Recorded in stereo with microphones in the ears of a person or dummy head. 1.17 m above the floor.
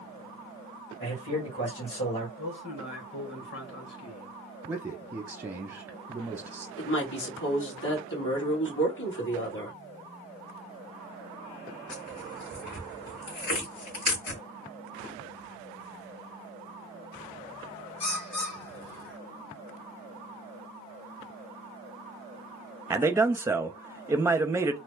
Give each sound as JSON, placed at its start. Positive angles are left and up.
{"t": 1.0, "sound": "a man speaking", "side_deg": 50, "distance_m": 1.7}
{"t": 2.4, "sound": "a man speaking", "side_deg": 70, "distance_m": 0.7}
{"t": 4.7, "sound": "a man speaking", "side_deg": -10, "distance_m": 0.6}
{"t": 6.8, "sound": "a woman speaking", "side_deg": 55, "distance_m": 1.5}
{"t": 11.9, "sound": "tearing paper", "side_deg": 60, "distance_m": 1.7}
{"t": 18.0, "sound": "a bird", "side_deg": 50, "distance_m": 2.0}
{"t": 22.9, "sound": "a man speaking", "side_deg": -10, "distance_m": 0.5}